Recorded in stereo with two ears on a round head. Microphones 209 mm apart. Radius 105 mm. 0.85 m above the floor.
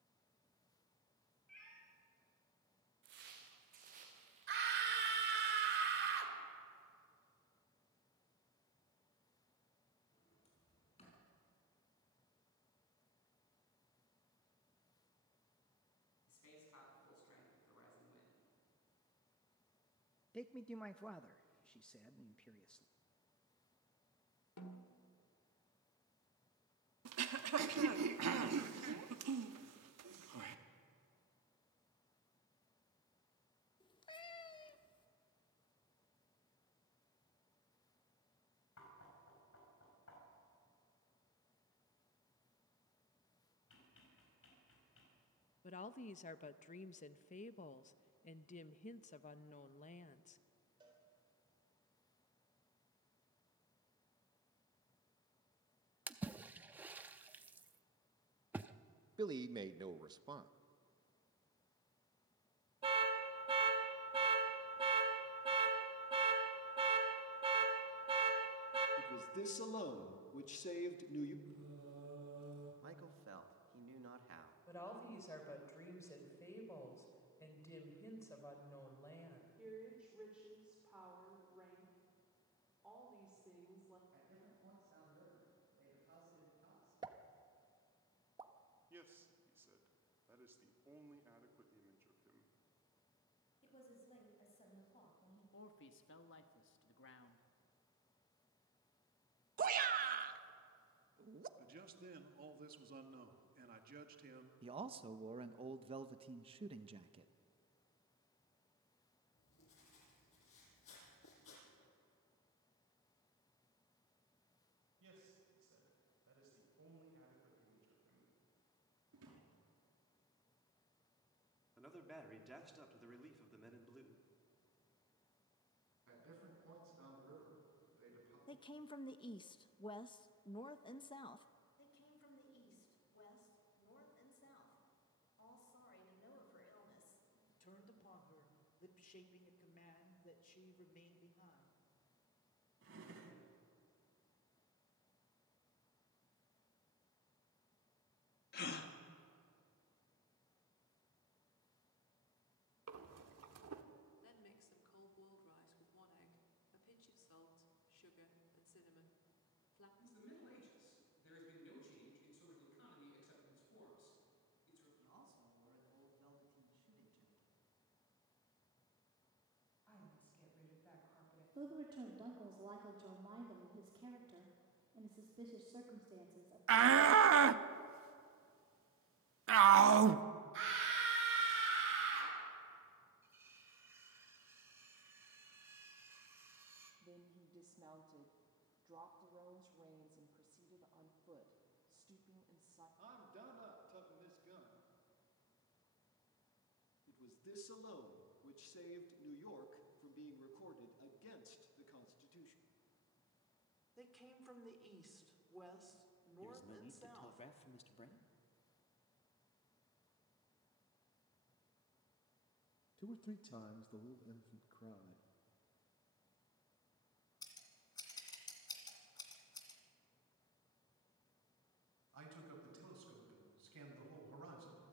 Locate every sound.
1.5 s a cat meowing: centre (ahead or behind), 6.5 m
3.0 s footsteps: 50° right (ahead or behind), 4 m; by 5.2 s 15° right (ahead or behind), 4 m
4.5 s a scream: 55° right (ahead or behind), 4 m
10.1 s a sliding door: 25° left (ahead or behind), 5 m
16.3 s a man speaking: 65° left (ahead or behind), 7.5 m
20.3 s a man speaking: 5° left (ahead or behind), 0.5 m
24.6 s a snare drum: 85° left, 1.8 m
27.1 s throat clearing: 75° right (ahead or behind), 1.3 m
33.8 s a cat meowing: 20° left (ahead or behind), 0.6 m
38.8 s knocking: 60° left (ahead or behind), 5 m
45.6 s a woman speaking: 30° left (ahead or behind), 0.6 m
50.8 s a cowbell: 20° right (ahead or behind), 4 m
56.1 s a splash: 5° right (ahead or behind), 0.5 m
59.2 s a man speaking: 20° right (ahead or behind), 0.6 m
62.8 s an alarm: 25° right (ahead or behind), 3 m
69.0 s a man speaking: 35° left (ahead or behind), 1.8 m
71.5 s singing: 85° right, 8 m
72.8 s a man speaking: 60° right (ahead or behind), 1.7 m
74.7 s a woman speaking: 10° left (ahead or behind), 4 m
79.6 s a woman speaking: 5° right (ahead or behind), 3 m
84.1 s a man speaking: 45° right (ahead or behind), 5.5 m
87.0 s a pop: 20° right (ahead or behind), 1.1 m
88.9 s a man speaking: 10° right (ahead or behind), 1.9 m
93.6 s a woman speaking: 25° left (ahead or behind), 4.5 m
95.5 s a man speaking: 55° left (ahead or behind), 1.3 m
99.6 s a shout: 40° right (ahead or behind), 1.1 m
101.6 s a man speaking: 40° right (ahead or behind), 1.9 m
104.6 s a man speaking: 25° right (ahead or behind), 0.8 m
109.3 s writing: 65° left (ahead or behind), 6.5 m
115.0 s a man speaking: 65° right (ahead or behind), 3.5 m
119.1 s a drawer: 80° right, 5.5 m
121.8 s a man speaking: centre (ahead or behind), 2.5 m
126.1 s a man speaking: 60° right (ahead or behind), 9 m
128.5 s a woman speaking: 20° left (ahead or behind), 0.7 m
131.8 s a woman speaking: 50° left (ahead or behind), 4 m
137.5 s a man speaking: 35° left (ahead or behind), 2.5 m
142.8 s a drawer: 60° right (ahead or behind), 3.5 m
148.5 s a gasp: 45° left (ahead or behind), 1.4 m
152.9 s breathing: 75° right (ahead or behind), 1.7 m
154.2 s a woman speaking: 65° left (ahead or behind), 2.5 m
160.0 s a man speaking: 55° left (ahead or behind), 5.5 m
165.0 s a man speaking: 85° right, 6.5 m
169.9 s a woman speaking: 5° left (ahead or behind), 6.5 m
171.6 s a woman speaking: 20° right (ahead or behind), 2 m
176.7 s a shout: 60° right (ahead or behind), 0.9 m
180.5 s a scream: 55° right (ahead or behind), 10 m
183.2 s cutlery clinking: 10° right (ahead or behind), 2.5 m
187.0 s a woman speaking: 20° right (ahead or behind), 1.4 m
193.0 s a man speaking: 35° right (ahead or behind), 2 m
197.1 s a man speaking: 60° left (ahead or behind), 1.8 m
204.0 s a woman speaking: centre (ahead or behind), 2.5 m
206.4 s a man speaking: 25° left (ahead or behind), 1.4 m
213.0 s a man speaking: 20° left (ahead or behind), 0.9 m
217.4 s scissors: 20° left (ahead or behind), 2 m
222.1 s a man speaking: 80° right, 6 m